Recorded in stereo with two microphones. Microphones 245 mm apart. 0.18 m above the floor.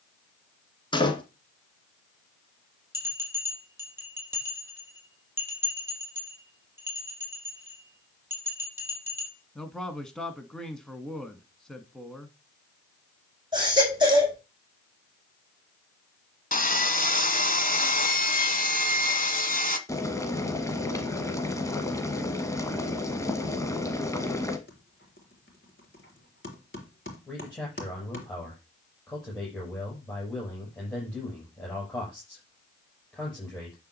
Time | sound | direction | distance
0.9 | a door slam | 20° left (ahead or behind) | 1.7 m
2.9 | a bell | 10° right (ahead or behind) | 4.5 m
9.6 | a man speaking | centre (ahead or behind) | 1.4 m
13.5 | a baby crying | 20° right (ahead or behind) | 6.5 m
16.5 | sawing | 35° left (ahead or behind) | 1.0 m
19.9 | boiling | 10° left (ahead or behind) | 1.4 m
24.7 | typing on a keyboard | 50° left (ahead or behind) | 4 m
27.3 | a man speaking | 5° left (ahead or behind) | 6 m